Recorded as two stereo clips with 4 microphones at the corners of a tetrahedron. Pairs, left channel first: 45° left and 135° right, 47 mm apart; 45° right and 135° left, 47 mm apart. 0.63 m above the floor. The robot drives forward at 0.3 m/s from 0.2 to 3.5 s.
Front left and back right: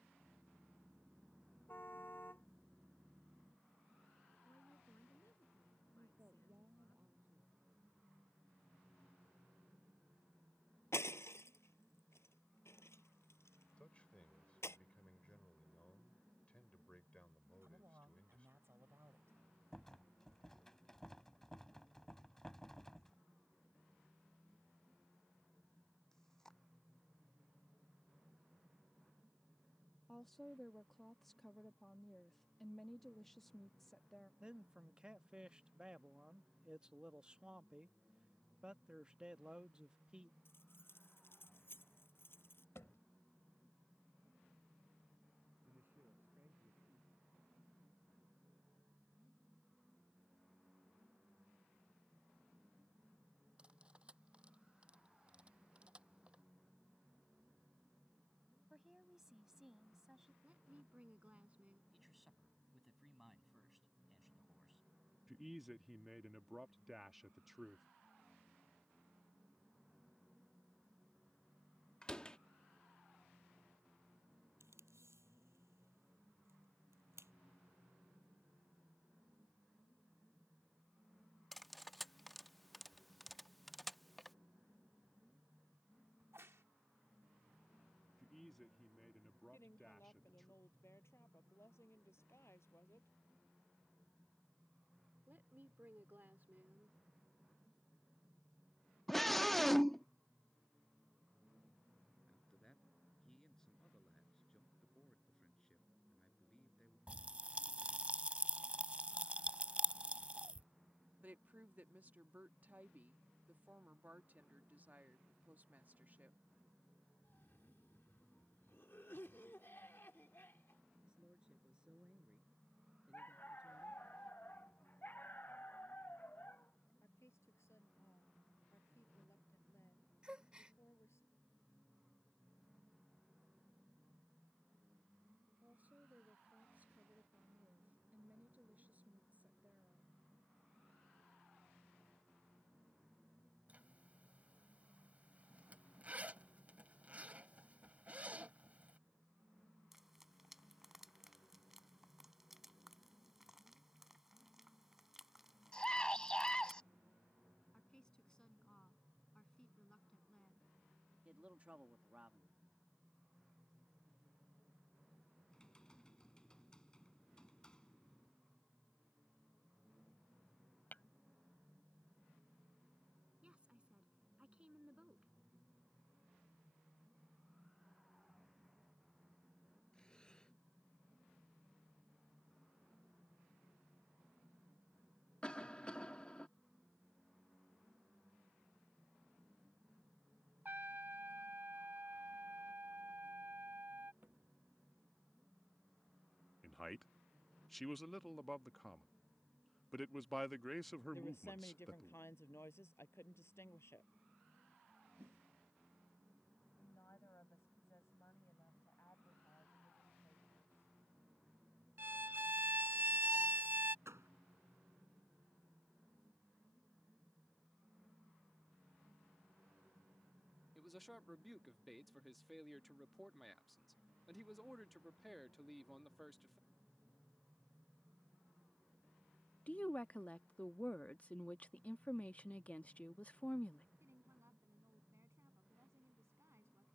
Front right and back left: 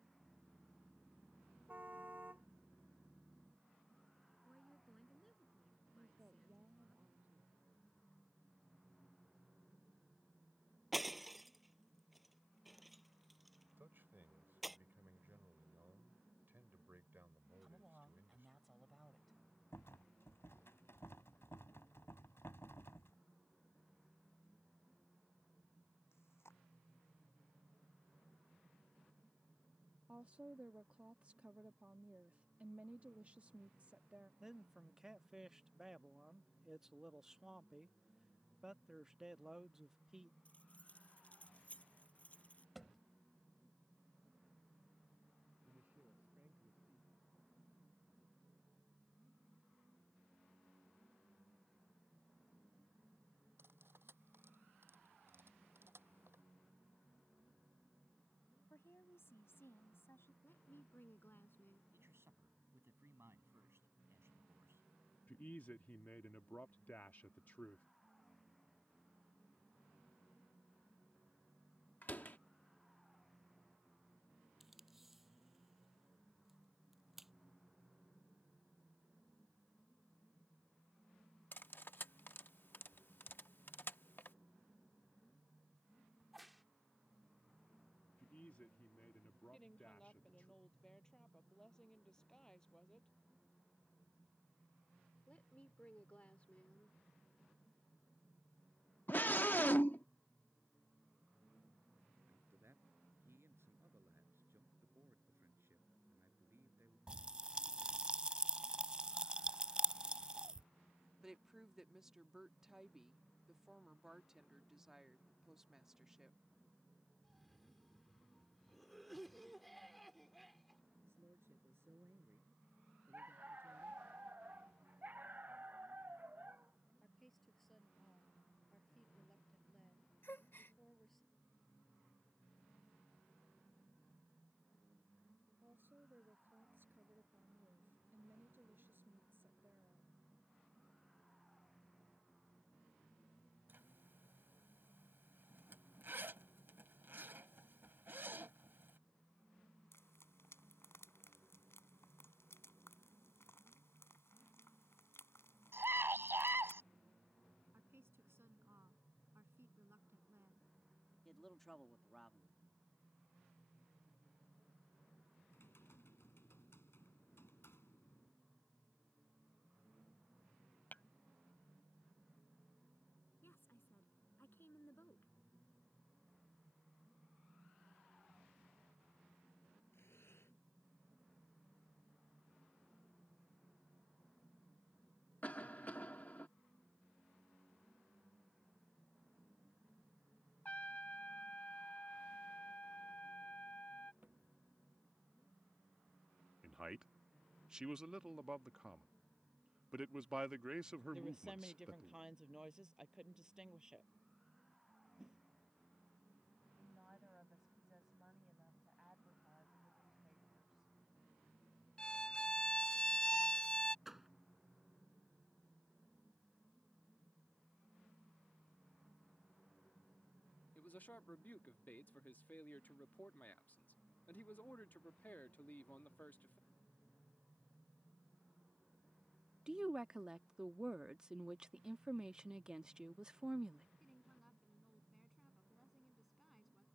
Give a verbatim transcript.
Such things, becoming generally known, tend to break down the motives Come along, to industry. And that's all about it. Also, there were cloths covered upon the earth, and many delicious meats set there. Then from Catfish to Babylon, it's a little swampy, but there's dead loads of heat. For here we see scenes such as... Let me bring a glass, man. Eat your supper with a free mind first, answered the horse. To ease it, he made an abrupt dash at the truth. Ease it, he made an abrupt Getting dash hung up at the in an old bear trap, a blessing in disguise, was it? Let me bring a glass, man. After that, he and some other lads jumped aboard the French ship, and I believe they were... But it proved that Mister Bert Tybee, the former bartender, desired the postmastership. His lordship was so angry that he got Our pace took sudden off, our feet reluctant led. Before we're also there were cloths covered upon the earth, and many delicious meats set thereon. He had little trouble with the ravelin. Yes, I said. I came in the boat. Height, she was a little above the common, but it was by the grace of her there movements. There were so many different the... kinds of noises, I couldn't distinguish it. Neither of us possessed money enough to advertise in the newspapers. It was a sharp rebuke of Bates for his failure to report my absence, and he was ordered to prepare to leave on the first of... Do you recollect the words in which the information against you was formulated?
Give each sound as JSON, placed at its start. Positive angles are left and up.
{"t": 1.7, "sound": "a car horn", "azimuth_deg": 90}
{"t": 4.4, "sound": "a woman speaking", "azimuth_deg": 40}
{"t": 6.0, "sound": "a woman speaking", "azimuth_deg": -170}
{"t": 10.9, "sound": "breaking glass", "azimuth_deg": 50}
{"t": 13.8, "sound": "a man speaking", "azimuth_deg": 110}
{"t": 17.6, "sound": "a woman speaking", "azimuth_deg": -135}
{"t": 19.7, "sound": "a rattle", "azimuth_deg": -30}
{"t": 26.1, "sound": "chewing", "azimuth_deg": -30}
{"t": 30.1, "sound": "a woman speaking", "azimuth_deg": 130}
{"t": 34.4, "sound": "a man speaking", "azimuth_deg": -170}
{"t": 40.5, "sound": "keys jangling", "azimuth_deg": 15}
{"t": 42.8, "sound": "a thud", "azimuth_deg": 50}
{"t": 45.6, "sound": "a man speaking", "azimuth_deg": -175}
{"t": 53.6, "sound": "cutlery clinking", "azimuth_deg": 160}
{"t": 58.7, "sound": "a woman speaking", "azimuth_deg": -55}
{"t": 60.4, "sound": "a woman speaking", "azimuth_deg": -70}
{"t": 61.9, "sound": "a man speaking", "azimuth_deg": 140}
{"t": 65.3, "sound": "a man speaking", "azimuth_deg": -50}
{"t": 72.0, "sound": "a door slam", "azimuth_deg": -15}
{"t": 74.6, "sound": "tape being pulled", "azimuth_deg": -140}
{"t": 81.5, "sound": "cutlery clinking", "azimuth_deg": -40}
{"t": 86.2, "sound": "a crack", "azimuth_deg": -135}
{"t": 88.2, "sound": "a man speaking", "azimuth_deg": -35}
{"t": 89.5, "sound": "a woman speaking", "azimuth_deg": 35}
{"t": 95.3, "sound": "a woman speaking", "azimuth_deg": -95}
{"t": 99.1, "sound": "a scream", "azimuth_deg": -35}
{"t": 102.3, "sound": "a man speaking", "azimuth_deg": 125}
{"t": 107.1, "sound": "a pop", "azimuth_deg": -170}
{"t": 111.2, "sound": "a woman speaking", "azimuth_deg": -150}
{"t": 117.2, "sound": "a cough", "azimuth_deg": 45}
{"t": 121.0, "sound": "a man speaking", "azimuth_deg": 160}
{"t": 123.1, "sound": "a dog barking", "azimuth_deg": 95}
{"t": 127.0, "sound": "a woman speaking", "azimuth_deg": 45}
{"t": 130.2, "sound": "a gasp", "azimuth_deg": -65}
{"t": 135.6, "sound": "a woman speaking", "azimuth_deg": 175}
{"t": 143.7, "sound": "a zipper", "azimuth_deg": 170}
{"t": 149.9, "sound": "frying", "azimuth_deg": -50}
{"t": 155.7, "sound": "a scream", "azimuth_deg": 115}
{"t": 157.7, "sound": "a woman speaking", "azimuth_deg": 120}
{"t": 161.2, "sound": "a man speaking", "azimuth_deg": -120}
{"t": 165.5, "sound": "typing on a keyboard", "azimuth_deg": -25}
{"t": 170.9, "sound": "tapping", "azimuth_deg": 0}
{"t": 173.4, "sound": "a woman speaking", "azimuth_deg": -70}
{"t": 179.9, "sound": "breathing", "azimuth_deg": -25}
{"t": 185.4, "sound": "a cough", "azimuth_deg": -10}
{"t": 190.7, "sound": "a trumpet", "azimuth_deg": -90}
{"t": 194.2, "sound": "a thud", "azimuth_deg": 180}
{"t": 196.6, "sound": "a man speaking", "azimuth_deg": 130}
{"t": 201.1, "sound": "a woman speaking", "azimuth_deg": 65}
{"t": 205.2, "sound": "a whoosh", "azimuth_deg": -150}
{"t": 206.8, "sound": "a woman speaking", "azimuth_deg": 60}
{"t": 212.0, "sound": "a violin", "azimuth_deg": -110}
{"t": 214.1, "sound": "a door slam", "azimuth_deg": -140}
{"t": 220.8, "sound": "a man speaking", "azimuth_deg": -40}
{"t": 229.7, "sound": "a woman speaking", "azimuth_deg": 80}
{"t": 234.0, "sound": "a woman speaking", "azimuth_deg": -130}